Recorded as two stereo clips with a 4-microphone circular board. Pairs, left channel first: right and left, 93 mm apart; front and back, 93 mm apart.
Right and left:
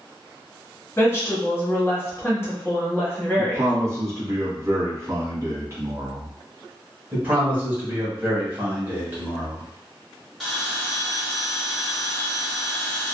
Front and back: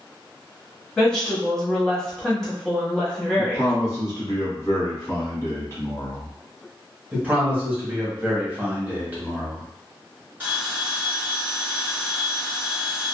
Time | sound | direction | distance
1.0 | a woman speaking | 75° right | 1.1 m
3.4 | a man speaking | 45° left | 1.4 m
7.1 | a man speaking | 130° left | 1.1 m
10.4 | a bell | 170° right | 1.3 m